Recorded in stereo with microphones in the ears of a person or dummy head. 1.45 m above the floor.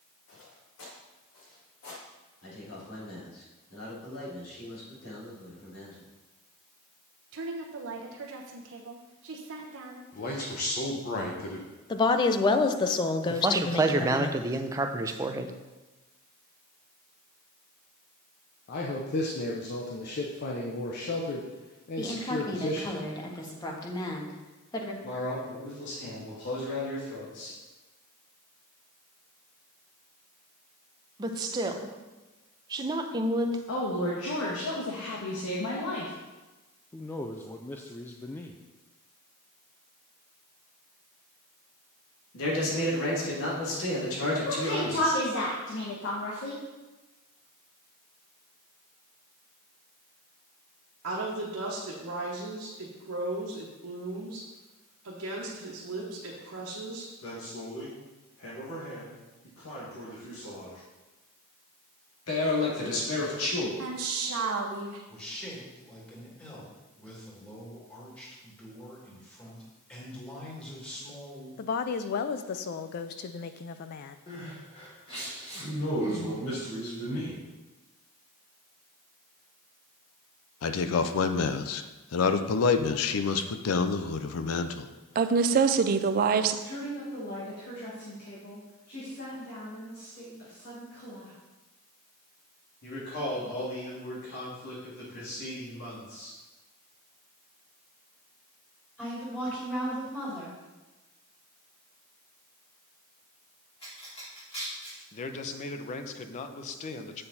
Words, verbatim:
I take off my mask, and out of politeness she must put down the hood of her mantle. Turning up the light at her dressing table, she sat down. The lights were so bright that it... The body as well as the soul goes to... A flush of pleasure mounted to the young carpenter's forehead. I hope this may result in the ship finding a more sheltered and secure position. The incognito colored at this abrupt demand, but... Mara, a ruthless hand will close around your throats. But still, should not England... Oh, Lord George, that was a happy save my life. Who knows what mysteries beneath? Their decimated ranks could not withstand the charge of two armies. What kind of talk is that? demanded Thom roughly. Out of the dust it rises, it grows, it blooms. Against his lips it presses. Then slowly, hand over hand, he climbed toward the fuselage. They are like the despair of children. And shall we? Was shaped like an L, with a low arched door in front and lines of small... The body as well as the soul goes to the making of a man. Who knows what mysteries beneath? I take off my mask, and out of politeness she must put down the hood of her mantle. Of necessity the lives... Turning up the light at her dressing table, she sat down in a state of sudden collapse. You recalled all the inward conflict of the preceding months. I have been walking around with Mother. Their decimated ranks could not withstand the...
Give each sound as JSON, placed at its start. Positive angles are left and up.
{"t": 0.3, "sound": "footsteps", "side_deg": 70, "distance_m": 4.0}
{"t": 2.4, "sound": "a man speaking", "side_deg": 85, "distance_m": 4.5}
{"t": 7.3, "sound": "a woman speaking", "side_deg": -75, "distance_m": 0.9}
{"t": 10.1, "sound": "a man speaking", "side_deg": 45, "distance_m": 1.4}
{"t": 11.9, "sound": "a woman speaking", "side_deg": 25, "distance_m": 0.7}
{"t": 13.3, "sound": "a man speaking", "side_deg": -20, "distance_m": 0.7}
{"t": 18.7, "sound": "a man speaking", "side_deg": 55, "distance_m": 0.9}
{"t": 22.0, "sound": "a woman speaking", "side_deg": 25, "distance_m": 1.6}
{"t": 25.0, "sound": "a man speaking", "side_deg": 70, "distance_m": 3.0}
{"t": 31.2, "sound": "a woman speaking", "side_deg": -30, "distance_m": 0.8}
{"t": 33.7, "sound": "a woman speaking", "side_deg": 80, "distance_m": 1.6}
{"t": 36.9, "sound": "a man speaking", "side_deg": 10, "distance_m": 0.5}
{"t": 42.3, "sound": "a man speaking", "side_deg": 85, "distance_m": 2.5}
{"t": 44.5, "sound": "a woman speaking", "side_deg": 65, "distance_m": 1.3}
{"t": 51.0, "sound": "a woman speaking", "side_deg": -80, "distance_m": 1.3}
{"t": 57.2, "sound": "a man speaking", "side_deg": 80, "distance_m": 2.5}
{"t": 62.3, "sound": "a man speaking", "side_deg": 80, "distance_m": 3.0}
{"t": 63.8, "sound": "a woman speaking", "side_deg": -80, "distance_m": 1.2}
{"t": 65.1, "sound": "a man speaking", "side_deg": 15, "distance_m": 2.5}
{"t": 71.6, "sound": "a woman speaking", "side_deg": 50, "distance_m": 0.5}
{"t": 74.3, "sound": "crying", "side_deg": 30, "distance_m": 3.0}
{"t": 75.6, "sound": "a man speaking", "side_deg": 35, "distance_m": 4.0}
{"t": 80.6, "sound": "a man speaking", "side_deg": 85, "distance_m": 0.7}
{"t": 85.2, "sound": "a woman speaking", "side_deg": -55, "distance_m": 0.6}
{"t": 86.6, "sound": "a woman speaking", "side_deg": 50, "distance_m": 2.0}
{"t": 92.8, "sound": "a man speaking", "side_deg": 55, "distance_m": 3.0}
{"t": 99.0, "sound": "a woman speaking", "side_deg": 10, "distance_m": 4.0}
{"t": 103.8, "sound": "a crack", "side_deg": 35, "distance_m": 3.5}
{"t": 105.1, "sound": "a man speaking", "side_deg": 40, "distance_m": 0.8}